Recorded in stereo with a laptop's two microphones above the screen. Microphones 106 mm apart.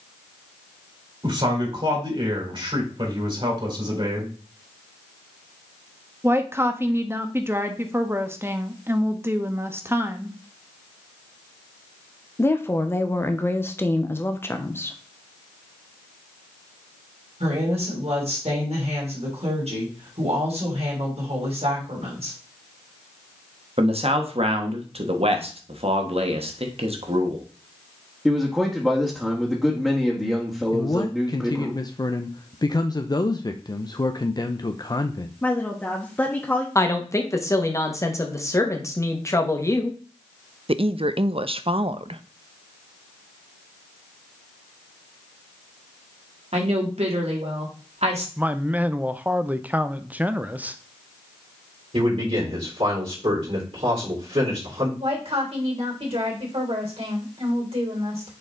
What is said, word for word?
Usangu clawed the air and shrieked, but he was helpless as a babe. White coffee need not be dried before roasting, and will do in less time. Therefore they were in great esteem as love charms. Her innocent blood stained the hands of the clergy, who also handled the holy sacraments. From the south round to the west the fog lay as thick as gruel. He was acquainted by this time with a good many of the young fellows what, of newspaper... continued Miss Vernon, becomes of those victims who are condemned to a convent? My little doves, let me call you... I don't think the silly nonsense of the servants need trouble you. The eager English followed. I know bitterly well. I... My men will hardly count it generous. He would begin his final spurt, and if possible, finish the hunt. White coffee need not be dried before roasting, and will do in less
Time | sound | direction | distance
1.2 | a man speaking | 50° right (ahead or behind) | 4 m
6.2 | a woman speaking | 25° right (ahead or behind) | 1.3 m
12.4 | a woman speaking | 25° left (ahead or behind) | 0.8 m
17.4 | a woman speaking | 75° right (ahead or behind) | 3 m
23.8 | a man speaking | 65° right (ahead or behind) | 1.2 m
28.2 | a man speaking | 5° right (ahead or behind) | 1.8 m
30.7 | a man speaking | 40° left (ahead or behind) | 0.6 m
35.4 | a woman speaking | 15° left (ahead or behind) | 1.4 m
36.8 | a woman speaking | 30° left (ahead or behind) | 1.6 m
40.7 | a woman speaking | 60° right (ahead or behind) | 0.6 m
46.5 | a woman speaking | 80° right | 2.5 m
48.4 | a man speaking | 15° right (ahead or behind) | 0.6 m
51.9 | a man speaking | 65° right (ahead or behind) | 3.5 m
55.0 | a woman speaking | 65° right (ahead or behind) | 3.5 m